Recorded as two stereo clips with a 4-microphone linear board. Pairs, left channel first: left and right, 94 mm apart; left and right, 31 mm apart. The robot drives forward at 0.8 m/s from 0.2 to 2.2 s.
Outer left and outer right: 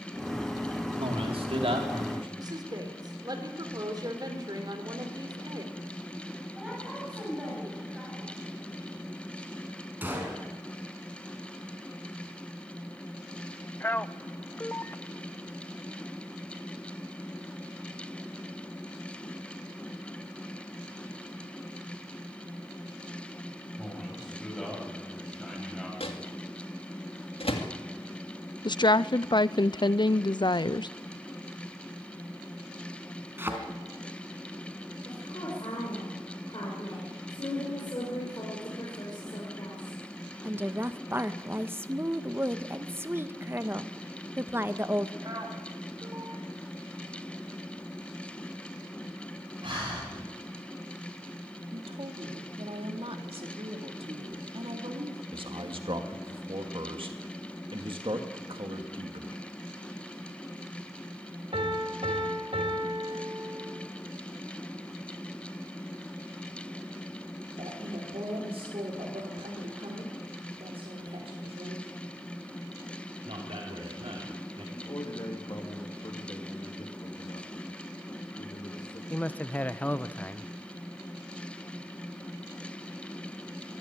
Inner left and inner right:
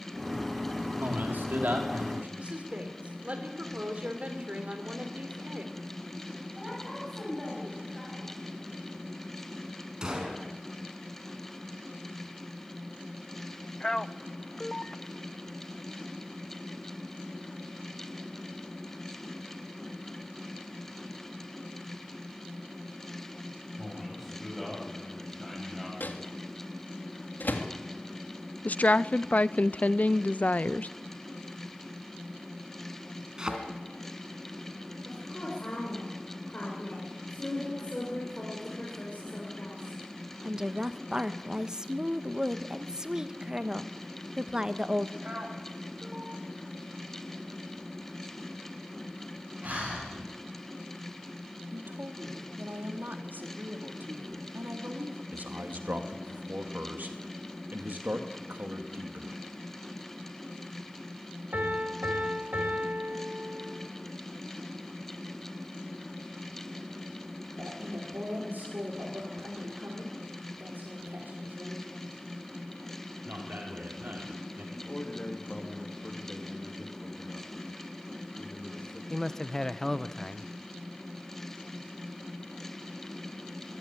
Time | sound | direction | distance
1.0 | a man speaking | 85° right | 4 m
2.4 | a woman speaking | 45° right (ahead or behind) | 3.5 m
6.5 | a woman speaking | 10° right (ahead or behind) | 10 m
10.0 | a gunshot | 20° right (ahead or behind) | 4.5 m
13.8 | a man speaking | 20° left (ahead or behind) | 0.7 m
23.8 | a man speaking | 5° left (ahead or behind) | 9 m
26.0 | a microwave | 80° left | 2 m
28.6 | a woman speaking | 50° left (ahead or behind) | 0.5 m
33.4 | a thud | 25° right (ahead or behind) | 3 m
35.0 | a woman speaking | 50° left (ahead or behind) | 6 m
40.5 | a woman speaking | 25° right (ahead or behind) | 1.0 m
45.2 | a man speaking | 45° right (ahead or behind) | 3 m
49.6 | breathing | 55° right (ahead or behind) | 10 m
51.7 | a woman speaking | 85° right | 2.5 m
55.3 | a man speaking | 65° right (ahead or behind) | 1.9 m
61.5 | a piano | 70° right (ahead or behind) | 3 m
67.6 | a woman speaking | 75° right (ahead or behind) | 5 m
73.2 | a man speaking | 75° right (ahead or behind) | 3 m
74.8 | a man speaking | 45° left (ahead or behind) | 2.5 m
79.1 | a man speaking | 15° left (ahead or behind) | 0.8 m